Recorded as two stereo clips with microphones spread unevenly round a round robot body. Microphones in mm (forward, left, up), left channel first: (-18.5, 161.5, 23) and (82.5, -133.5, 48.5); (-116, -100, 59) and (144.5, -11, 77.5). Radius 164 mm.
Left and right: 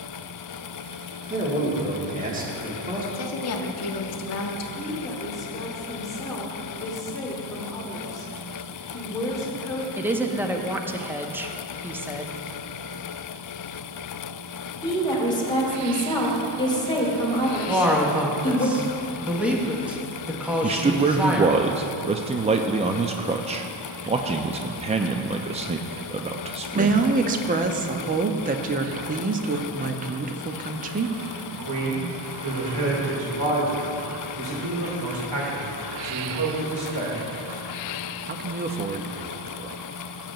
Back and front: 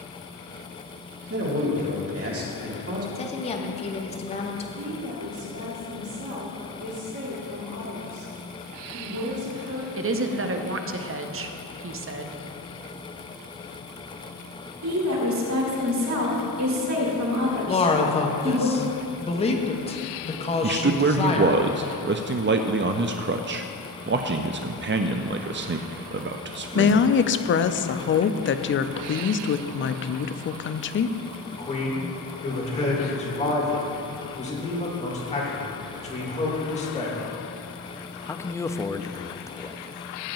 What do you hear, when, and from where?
1.3 s a man speaking: 10° right, 2.5 m
3.1 s a woman speaking: 135° left, 1.0 m
4.8 s a woman speaking: 30° left, 2.0 m
10.0 s a woman speaking: 15° left, 0.8 m
14.8 s a woman speaking: 35° left, 2.5 m
17.7 s a man speaking: 165° right, 1.2 m
20.6 s a man speaking: 5° right, 0.5 m
26.8 s a woman speaking: 135° right, 0.6 m
31.5 s a man speaking: 100° right, 3 m
38.3 s a man speaking: 100° right, 0.5 m